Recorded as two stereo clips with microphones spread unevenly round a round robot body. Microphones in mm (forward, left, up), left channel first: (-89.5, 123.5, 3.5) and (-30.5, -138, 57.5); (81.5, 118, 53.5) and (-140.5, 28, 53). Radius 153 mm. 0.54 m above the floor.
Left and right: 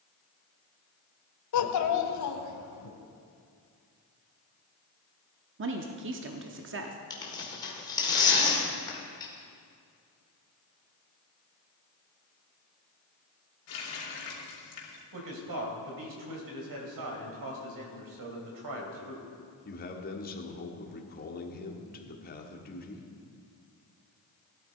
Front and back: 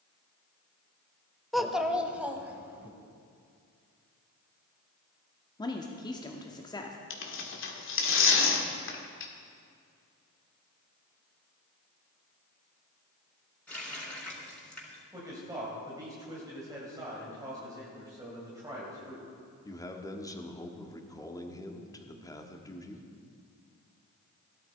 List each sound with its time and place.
1.5 s a child speaking: 110° left, 1.0 m; by 2.9 s 120° left, 2.5 m
5.6 s a woman speaking: 40° right, 0.8 m
7.1 s tearing paper: 35° left, 1.7 m
13.7 s a running tap: 110° left, 4 m
15.1 s a man speaking: 80° right, 3 m
19.6 s a man speaking: 90° left, 1.5 m